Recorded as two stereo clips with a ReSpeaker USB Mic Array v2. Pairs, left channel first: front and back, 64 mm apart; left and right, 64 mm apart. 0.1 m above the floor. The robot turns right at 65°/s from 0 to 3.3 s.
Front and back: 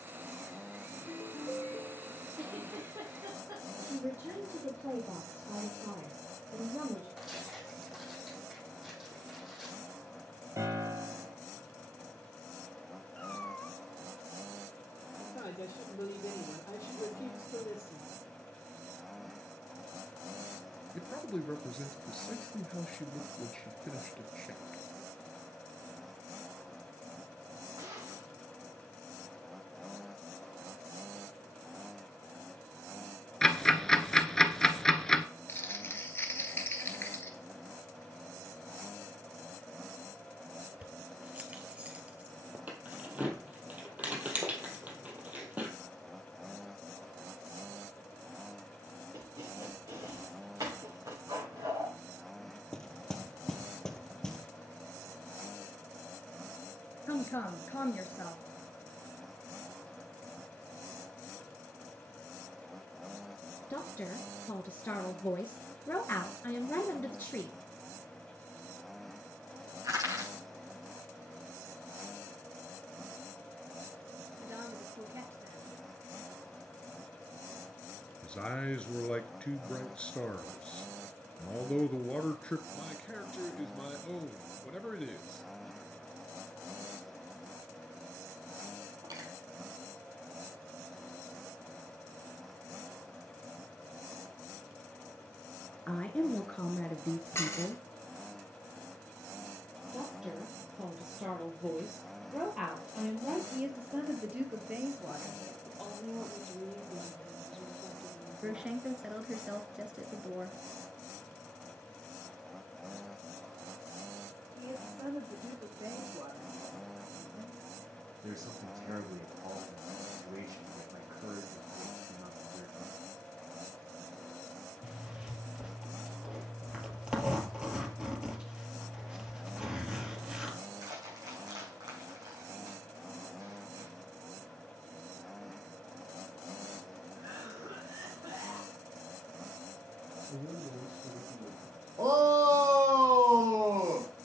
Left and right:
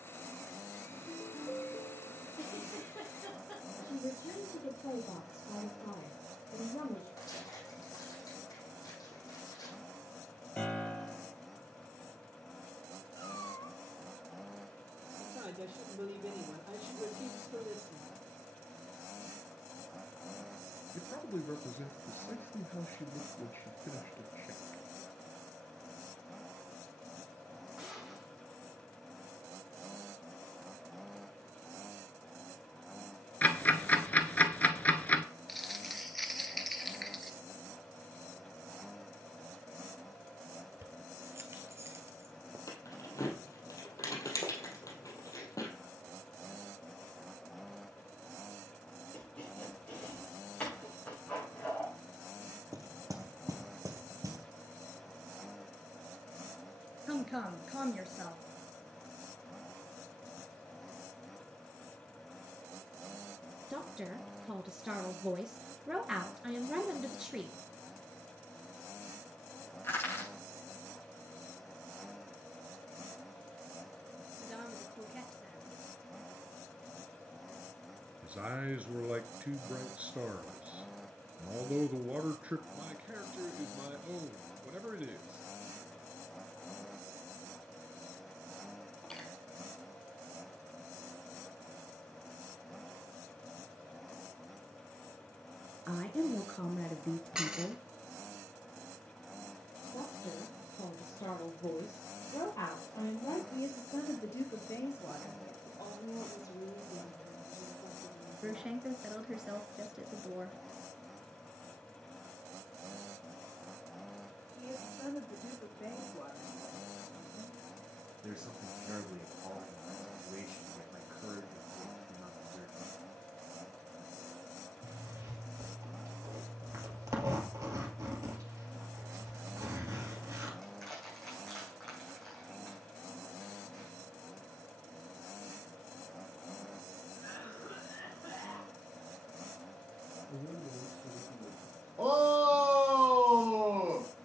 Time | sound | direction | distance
0.9 | a ringtone | 5° right | 8 m
2.4 | a giggle | 105° left | 5 m
3.8 | a woman speaking | 125° left | 4 m
7.2 | tearing paper | 95° left | 5 m
10.6 | a piano | 155° left | 1.5 m
13.2 | a cat meowing | 70° left | 2.5 m
15.2 | a man speaking | 40° right | 2 m
20.9 | a man speaking | 70° left | 1.3 m
27.8 | a gunshot | 175° right | 6 m
33.4 | ticking | 70° left | 0.9 m
35.5 | crumpling | straight ahead | 1.4 m
40.8 | keys jangling | 120° right | 1.4 m
42.7 | keys jangling | 115° left | 2.5 m
49.1 | chopping | 160° left | 6.5 m
52.7 | knocking | 80° right | 1.6 m
57.1 | a woman speaking | straight ahead | 1.5 m
63.7 | a woman speaking | 20° right | 1.3 m
69.8 | crushing | 145° left | 7 m
74.4 | a woman speaking | 170° left | 1.6 m
78.2 | a man speaking | 55° right | 1.2 m
82.7 | a man speaking | 75° right | 1.1 m
89.0 | cutlery clinking | 175° left | 1.8 m
95.9 | a woman speaking | 40° left | 1.1 m
97.3 | dishes clattering | 15° right | 1.1 m
99.9 | a woman speaking | 100° left | 2 m
103.5 | a woman speaking | 120° left | 2.0 m
105.7 | a woman speaking | 85° left | 3 m
108.4 | a woman speaking | 140° right | 1.2 m
114.5 | a woman speaking | 155° left | 7.5 m
118.2 | a man speaking | 165° right | 4 m
124.8 | a zipper | 110° right | 2.5 m
130.6 | crushing | 175° left | 5.5 m
137.2 | a cough | 155° left | 7.5 m
140.3 | a man speaking | 120° left | 2 m
142.0 | a shout | 155° right | 3.5 m